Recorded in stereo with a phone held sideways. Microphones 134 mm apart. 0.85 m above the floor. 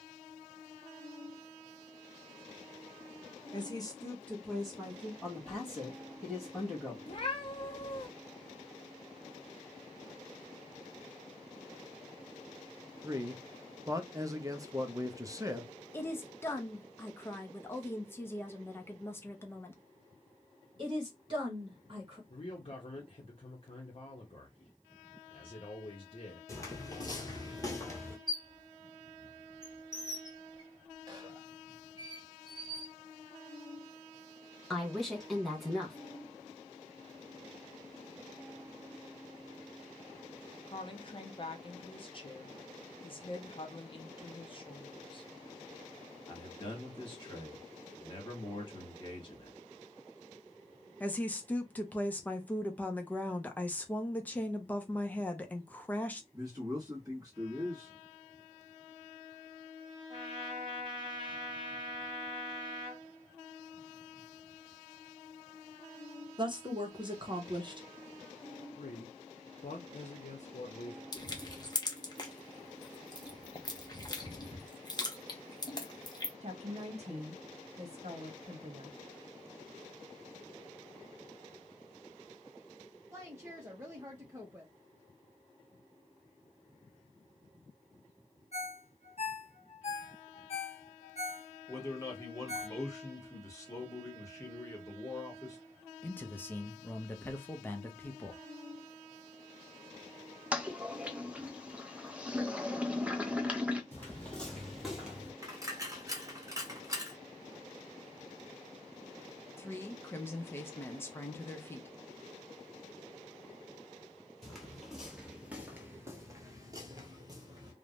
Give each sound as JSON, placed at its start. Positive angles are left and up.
{"t": 3.5, "sound": "a woman speaking", "side_deg": 35, "distance_m": 1.0}
{"t": 5.2, "sound": "a man speaking", "side_deg": -10, "distance_m": 1.3}
{"t": 7.1, "sound": "a cat meowing", "side_deg": 40, "distance_m": 0.5}
{"t": 13.0, "sound": "a man speaking", "side_deg": -25, "distance_m": 0.5}
{"t": 15.9, "sound": "a woman speaking", "side_deg": 15, "distance_m": 0.5}
{"t": 20.8, "sound": "a woman speaking", "side_deg": -35, "distance_m": 1.1}
{"t": 22.3, "sound": "a man speaking", "side_deg": 40, "distance_m": 0.8}
{"t": 26.5, "sound": "footsteps", "side_deg": 20, "distance_m": 1.2}
{"t": 28.3, "sound": "a squeak", "side_deg": -30, "distance_m": 0.8}
{"t": 34.7, "sound": "a woman speaking", "side_deg": 0, "distance_m": 0.7}
{"t": 40.7, "sound": "a woman speaking", "side_deg": 40, "distance_m": 0.8}
{"t": 46.3, "sound": "a man speaking", "side_deg": 35, "distance_m": 1.5}
{"t": 51.0, "sound": "a woman speaking", "side_deg": 10, "distance_m": 0.6}
{"t": 56.3, "sound": "a man speaking", "side_deg": -30, "distance_m": 1.5}
{"t": 60.1, "sound": "a trumpet", "side_deg": -40, "distance_m": 0.7}
{"t": 66.4, "sound": "a woman speaking", "side_deg": -35, "distance_m": 0.8}
{"t": 68.8, "sound": "a man speaking", "side_deg": 60, "distance_m": 0.7}
{"t": 71.1, "sound": "crushing", "side_deg": 30, "distance_m": 0.7}
{"t": 76.4, "sound": "a woman speaking", "side_deg": -55, "distance_m": 1.0}
{"t": 83.1, "sound": "a woman speaking", "side_deg": -20, "distance_m": 0.7}
{"t": 88.5, "sound": "a ringtone", "side_deg": 50, "distance_m": 0.9}
{"t": 91.7, "sound": "a man speaking", "side_deg": 25, "distance_m": 1.1}
{"t": 96.0, "sound": "a man speaking", "side_deg": 15, "distance_m": 0.6}
{"t": 100.5, "sound": "a toilet flushing", "side_deg": -10, "distance_m": 0.5}
{"t": 103.9, "sound": "footsteps", "side_deg": 15, "distance_m": 1.7}
{"t": 105.4, "sound": "a dropped coin", "side_deg": -25, "distance_m": 0.9}
{"t": 109.6, "sound": "a woman speaking", "side_deg": 15, "distance_m": 0.7}
{"t": 114.4, "sound": "footsteps", "side_deg": 5, "distance_m": 1.3}